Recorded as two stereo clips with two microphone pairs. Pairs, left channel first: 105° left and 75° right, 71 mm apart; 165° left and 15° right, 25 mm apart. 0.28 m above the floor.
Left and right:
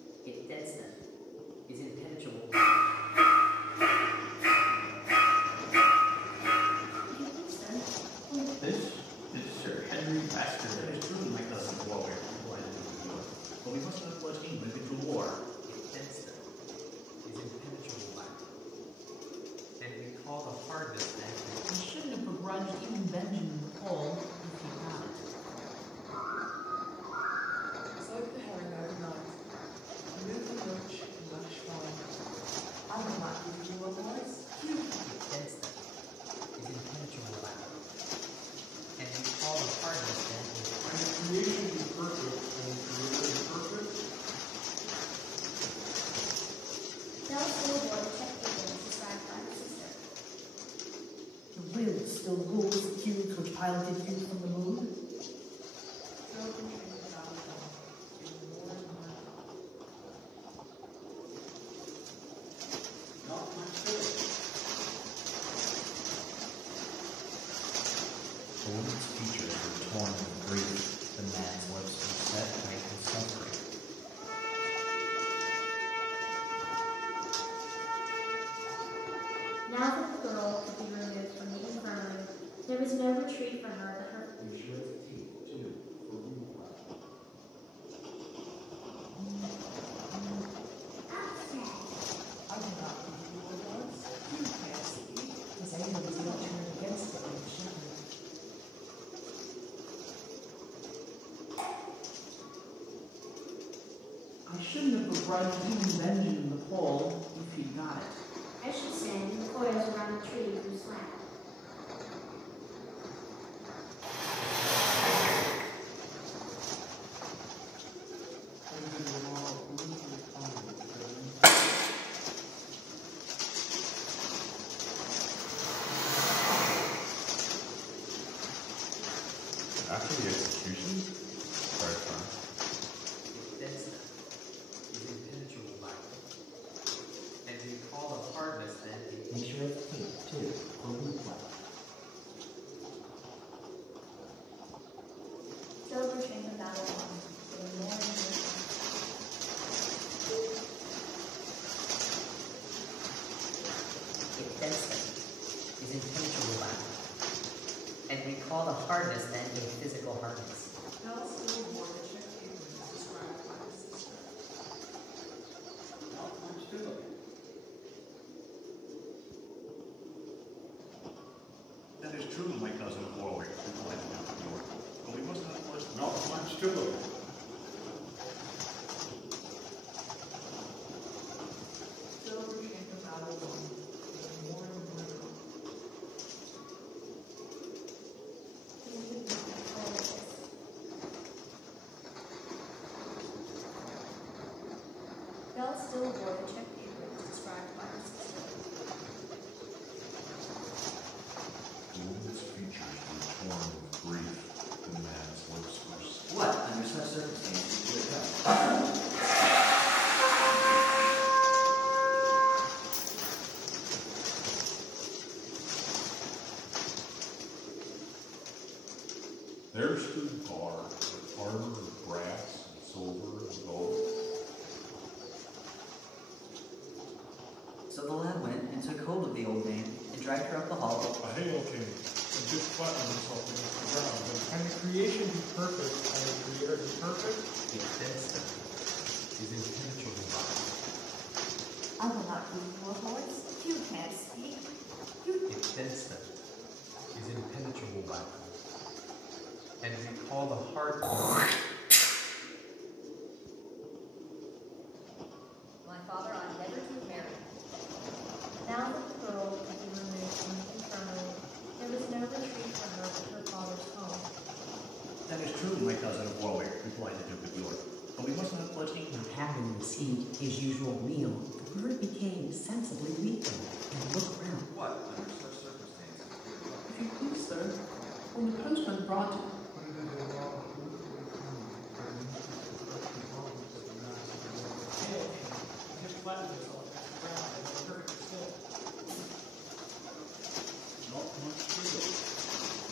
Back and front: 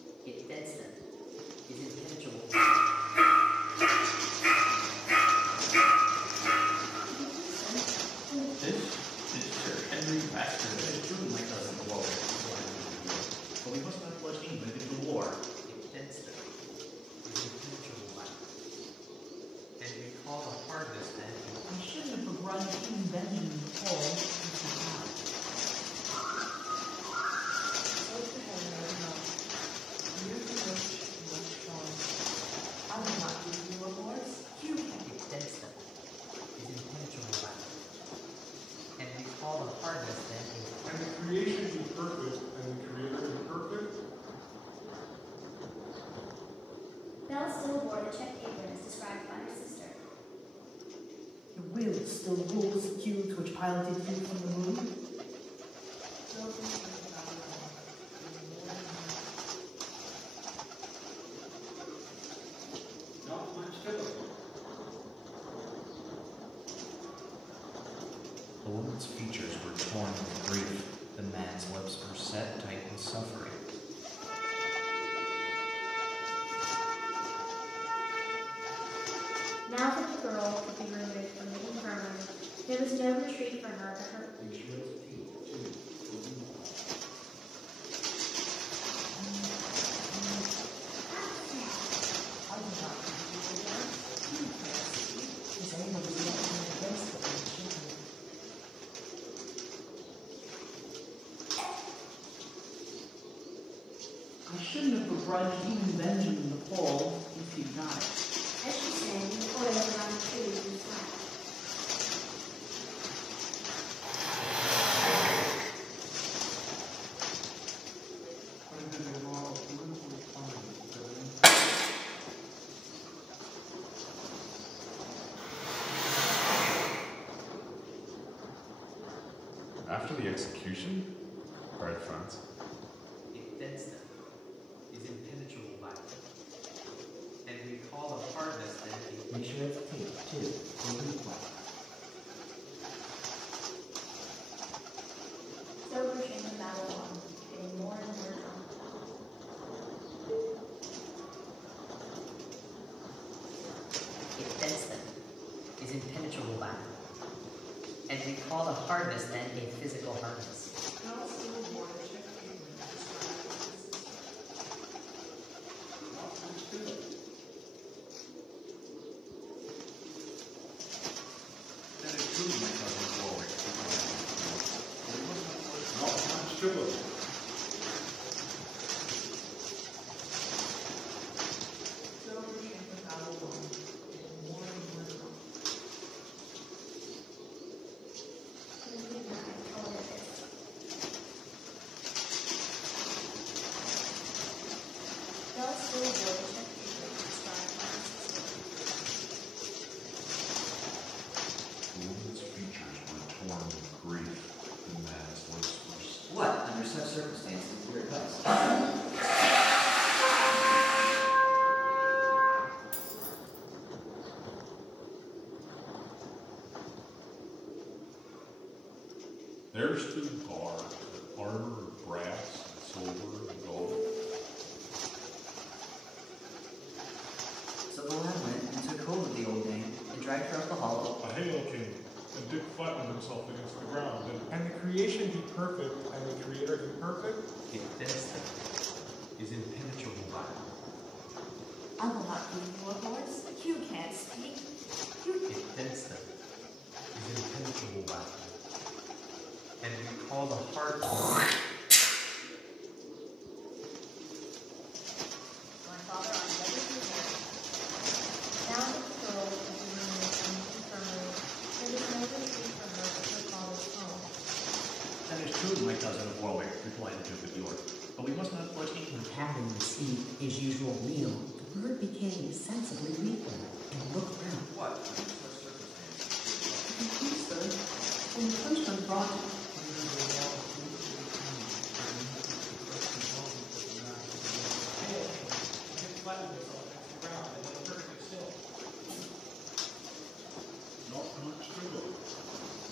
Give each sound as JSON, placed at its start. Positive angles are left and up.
{"t": 0.2, "sound": "a man speaking", "azimuth_deg": 160, "distance_m": 2.5}
{"t": 2.5, "sound": "hammering", "azimuth_deg": 175, "distance_m": 3.0}
{"t": 7.1, "sound": "a woman speaking", "azimuth_deg": 35, "distance_m": 2.0}
{"t": 8.6, "sound": "a man speaking", "azimuth_deg": 110, "distance_m": 1.5}
{"t": 10.7, "sound": "a man speaking", "azimuth_deg": 135, "distance_m": 2.0}
{"t": 15.7, "sound": "a man speaking", "azimuth_deg": 60, "distance_m": 1.4}
{"t": 21.7, "sound": "a woman speaking", "azimuth_deg": 20, "distance_m": 1.6}
{"t": 26.1, "sound": "a bird", "azimuth_deg": 140, "distance_m": 3.0}
{"t": 28.0, "sound": "a woman speaking", "azimuth_deg": -145, "distance_m": 1.0}
{"t": 32.9, "sound": "a woman speaking", "azimuth_deg": 80, "distance_m": 2.0}
{"t": 35.1, "sound": "a man speaking", "azimuth_deg": 25, "distance_m": 1.3}
{"t": 40.9, "sound": "a man speaking", "azimuth_deg": 90, "distance_m": 3.0}
{"t": 47.3, "sound": "a woman speaking", "azimuth_deg": 150, "distance_m": 1.1}
{"t": 51.6, "sound": "a man speaking", "azimuth_deg": 165, "distance_m": 1.3}
{"t": 56.3, "sound": "a woman speaking", "azimuth_deg": 70, "distance_m": 1.5}
{"t": 63.2, "sound": "a man speaking", "azimuth_deg": 160, "distance_m": 3.5}
{"t": 68.7, "sound": "a man speaking", "azimuth_deg": 70, "distance_m": 1.2}
{"t": 74.2, "sound": "a trumpet", "azimuth_deg": 100, "distance_m": 1.0}
{"t": 79.7, "sound": "a woman speaking", "azimuth_deg": 125, "distance_m": 2.5}
{"t": 84.4, "sound": "a man speaking", "azimuth_deg": 130, "distance_m": 3.0}
{"t": 89.1, "sound": "a phone buzzing", "azimuth_deg": -155, "distance_m": 0.9}
{"t": 91.1, "sound": "a child speaking", "azimuth_deg": -160, "distance_m": 3.0}
{"t": 92.5, "sound": "a woman speaking", "azimuth_deg": 105, "distance_m": 1.3}
{"t": 95.6, "sound": "a woman speaking", "azimuth_deg": 50, "distance_m": 1.6}
{"t": 101.6, "sound": "dripping", "azimuth_deg": 120, "distance_m": 1.6}
{"t": 104.5, "sound": "a woman speaking", "azimuth_deg": 125, "distance_m": 3.0}
{"t": 108.6, "sound": "a woman speaking", "azimuth_deg": -170, "distance_m": 3.0}
{"t": 114.0, "sound": "a whoosh", "azimuth_deg": 20, "distance_m": 1.2}
{"t": 118.7, "sound": "a man speaking", "azimuth_deg": 140, "distance_m": 1.8}
{"t": 121.4, "sound": "breaking glass", "azimuth_deg": -115, "distance_m": 0.7}
{"t": 125.4, "sound": "a whoosh", "azimuth_deg": 130, "distance_m": 2.5}
{"t": 129.9, "sound": "a man speaking", "azimuth_deg": -110, "distance_m": 0.9}
{"t": 133.3, "sound": "a man speaking", "azimuth_deg": 150, "distance_m": 2.0}
{"t": 139.3, "sound": "a man speaking", "azimuth_deg": 30, "distance_m": 1.6}
{"t": 145.8, "sound": "a woman speaking", "azimuth_deg": 165, "distance_m": 2.0}
{"t": 150.3, "sound": "a cowbell", "azimuth_deg": 180, "distance_m": 1.3}
{"t": 154.4, "sound": "a man speaking", "azimuth_deg": 140, "distance_m": 1.2}
{"t": 161.0, "sound": "a woman speaking", "azimuth_deg": -170, "distance_m": 3.0}
{"t": 166.1, "sound": "a man speaking", "azimuth_deg": -170, "distance_m": 1.7}
{"t": 172.0, "sound": "a man speaking", "azimuth_deg": 175, "distance_m": 1.3}
{"t": 175.9, "sound": "a man speaking", "azimuth_deg": -170, "distance_m": 1.6}
{"t": 182.2, "sound": "a woman speaking", "azimuth_deg": 55, "distance_m": 2.0}
{"t": 188.8, "sound": "a woman speaking", "azimuth_deg": 65, "distance_m": 3.0}
{"t": 195.5, "sound": "a woman speaking", "azimuth_deg": 80, "distance_m": 0.9}
{"t": 201.9, "sound": "a man speaking", "azimuth_deg": 150, "distance_m": 1.7}
{"t": 206.3, "sound": "a man speaking", "azimuth_deg": -150, "distance_m": 3.0}
{"t": 208.4, "sound": "a toilet flushing", "azimuth_deg": -135, "distance_m": 3.0}
{"t": 210.2, "sound": "a trumpet", "azimuth_deg": 150, "distance_m": 2.5}
{"t": 212.9, "sound": "keys jangling", "azimuth_deg": 90, "distance_m": 1.2}
{"t": 219.7, "sound": "a man speaking", "azimuth_deg": 100, "distance_m": 1.3}
{"t": 223.8, "sound": "a piano", "azimuth_deg": 80, "distance_m": 1.4}
{"t": 227.9, "sound": "a man speaking", "azimuth_deg": 170, "distance_m": 1.3}
{"t": 231.2, "sound": "a man speaking", "azimuth_deg": 145, "distance_m": 1.3}
{"t": 234.5, "sound": "a man speaking", "azimuth_deg": -110, "distance_m": 1.0}
{"t": 237.7, "sound": "a man speaking", "azimuth_deg": -135, "distance_m": 1.5}
{"t": 242.0, "sound": "a woman speaking", "azimuth_deg": -135, "distance_m": 1.7}
{"t": 245.5, "sound": "a man speaking", "azimuth_deg": -120, "distance_m": 1.2}
{"t": 251.0, "sound": "throat clearing", "azimuth_deg": 120, "distance_m": 0.7}
{"t": 255.8, "sound": "a woman speaking", "azimuth_deg": -140, "distance_m": 1.4}
{"t": 258.6, "sound": "a woman speaking", "azimuth_deg": -55, "distance_m": 0.9}
{"t": 265.3, "sound": "a man speaking", "azimuth_deg": 130, "distance_m": 1.4}
{"t": 269.1, "sound": "a woman speaking", "azimuth_deg": 40, "distance_m": 1.1}
{"t": 274.7, "sound": "a man speaking", "azimuth_deg": 45, "distance_m": 1.7}
{"t": 276.9, "sound": "a woman speaking", "azimuth_deg": 80, "distance_m": 1.3}
{"t": 279.8, "sound": "a man speaking", "azimuth_deg": -155, "distance_m": 2.0}
{"t": 284.9, "sound": "a man speaking", "azimuth_deg": 145, "distance_m": 2.5}
{"t": 289.1, "sound": "a snare drum", "azimuth_deg": -175, "distance_m": 2.0}
{"t": 291.0, "sound": "a man speaking", "azimuth_deg": -145, "distance_m": 2.5}